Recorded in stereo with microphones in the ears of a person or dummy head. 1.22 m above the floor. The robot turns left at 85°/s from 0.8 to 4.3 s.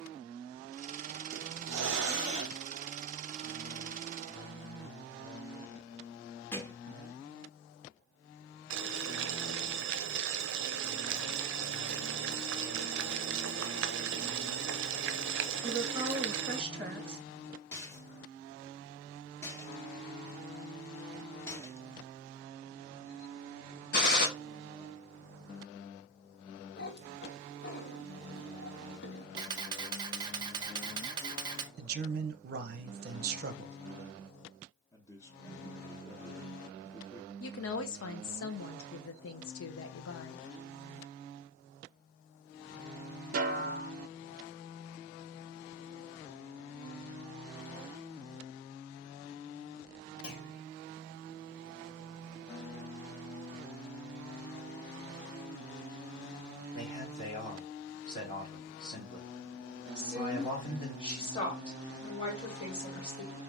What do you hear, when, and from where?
1.3 s a hiss: 60° right, 0.6 m; by 2.6 s 170° right, 0.6 m
6.5 s a thud: 10° left (ahead or behind), 1.0 m
8.7 s boiling: 75° right (ahead or behind), 0.5 m
15.6 s a woman speaking: 10° right (ahead or behind), 1.1 m
17.7 s a rattle: 15° left (ahead or behind), 0.8 m
23.9 s a gunshot: 55° left (ahead or behind), 1.1 m
26.8 s a cat meowing: 65° left (ahead or behind), 1.3 m
29.4 s a camera shutter: 30° right (ahead or behind), 0.6 m
31.8 s a man speaking: 50° right (ahead or behind), 0.6 m
34.9 s a man speaking: 20° left (ahead or behind), 0.8 m
37.4 s a woman speaking: 75° left (ahead or behind), 0.6 m
43.3 s a snare drum: 45° right (ahead or behind), 0.6 m
50.2 s a clunk: 75° left (ahead or behind), 1.5 m
56.7 s a man speaking: 30° left (ahead or behind), 2.5 m
60.0 s a woman speaking: 30° left (ahead or behind), 2 m